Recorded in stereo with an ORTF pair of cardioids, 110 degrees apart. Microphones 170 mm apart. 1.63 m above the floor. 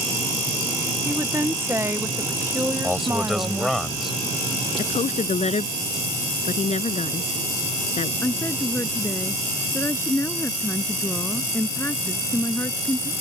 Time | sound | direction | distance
1.1 | a woman speaking | 15° right | ?
2.8 | a man speaking | straight ahead | ?
4.8 | a woman speaking | 40° left | ?
8.2 | a woman speaking | 10° left | ?